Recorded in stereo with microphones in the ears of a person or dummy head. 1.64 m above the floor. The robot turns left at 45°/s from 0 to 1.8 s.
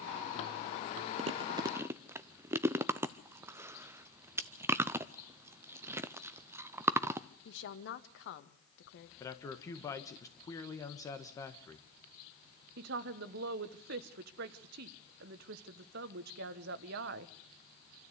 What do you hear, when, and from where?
1.2 s chewing: 45° right (ahead or behind), 0.6 m; by 7.3 s 15° right (ahead or behind), 0.6 m
7.5 s a woman speaking: 80° left, 1.7 m
9.2 s a man speaking: 20° left (ahead or behind), 1.6 m
12.8 s a woman speaking: 70° right (ahead or behind), 1.2 m